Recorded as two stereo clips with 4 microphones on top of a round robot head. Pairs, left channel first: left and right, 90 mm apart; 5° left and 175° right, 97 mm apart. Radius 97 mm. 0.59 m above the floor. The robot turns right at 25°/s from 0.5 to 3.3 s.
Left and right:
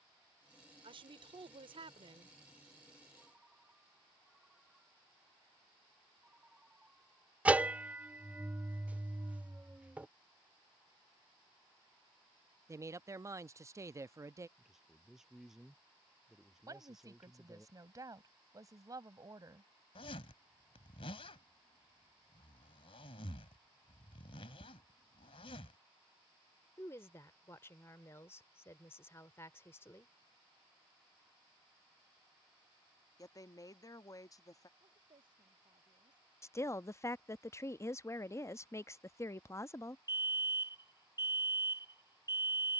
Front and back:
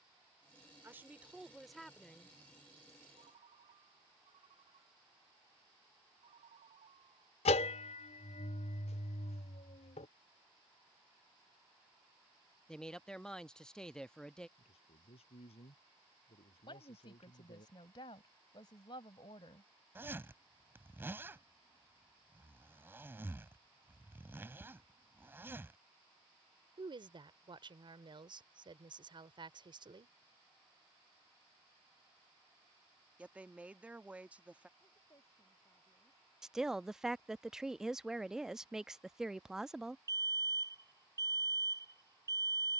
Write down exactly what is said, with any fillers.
Alsjeblieft, golf, what is happening? They made up their minds to stay there for a day. It was for this reason, but it was One of the secrets of this, no doubt, was his love of order. Who is that watching our mills? Said Missus Halifax hastily. Yet they made their way to the fa- Still, the fact that the tree is where it is makes the theory plausible.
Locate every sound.
0.8 s a woman speaking: 110° right; by 2.4 s 70° right
3.1 s a ringtone: straight behind; by 7.3 s 175° right
7.5 s a bell: 15° right
12.7 s a man speaking: 75° right
14.6 s a man speaking: 5° right
16.7 s a woman speaking: 40° right
19.9 s a zipper: 115° left
26.8 s a woman speaking: 155° left
33.2 s a woman speaking: 115° left
34.8 s a woman speaking: 60° right
36.4 s a woman speaking: 105° left
40.1 s a fire alarm: 135° left